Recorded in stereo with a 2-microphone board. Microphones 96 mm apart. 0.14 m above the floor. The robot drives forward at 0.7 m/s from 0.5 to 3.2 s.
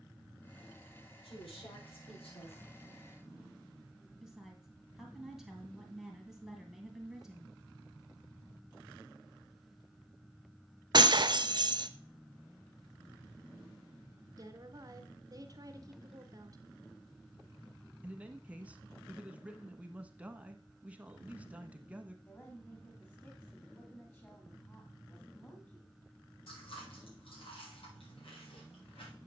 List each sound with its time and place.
1.2 s a woman speaking: 75° left (ahead or behind), 7 m; by 2.7 s 80° left, 7 m
4.2 s a woman speaking: centre (ahead or behind), 3 m
10.9 s breaking glass: 50° right (ahead or behind), 0.7 m
14.4 s a woman speaking: 40° right (ahead or behind), 1.3 m
18.0 s a man speaking: 15° right (ahead or behind), 1.1 m
22.2 s a woman speaking: 20° left (ahead or behind), 4 m
26.5 s chewing: 75° left (ahead or behind), 6 m